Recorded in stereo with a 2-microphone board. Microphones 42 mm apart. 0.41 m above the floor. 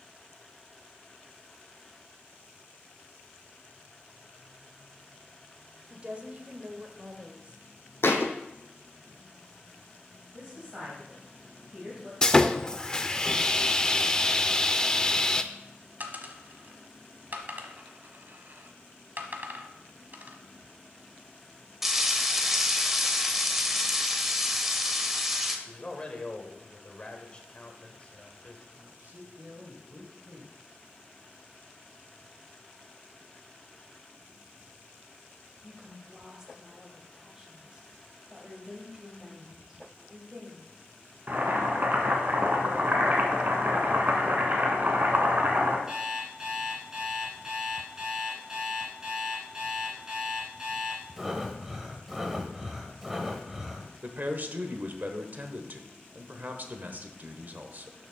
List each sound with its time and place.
5.9 s a woman speaking: 35° right (ahead or behind), 1.3 m
8.0 s a thud: 75° left (ahead or behind), 1.3 m
10.3 s a woman speaking: 25° right (ahead or behind), 2.5 m
12.2 s sawing: 20° left (ahead or behind), 0.5 m
16.0 s a dropped coin: 50° right (ahead or behind), 1.1 m
21.8 s frying: 5° right (ahead or behind), 1.1 m
25.7 s a man speaking: 25° left (ahead or behind), 1.4 m
28.7 s a man speaking: 50° right (ahead or behind), 2 m
35.6 s a woman speaking: 15° right (ahead or behind), 2 m
41.3 s boiling: 45° right (ahead or behind), 1.8 m
45.9 s an alarm clock: 15° right (ahead or behind), 3 m
51.2 s breathing: 10° right (ahead or behind), 1.2 m
54.0 s a man speaking: 50° right (ahead or behind), 1.1 m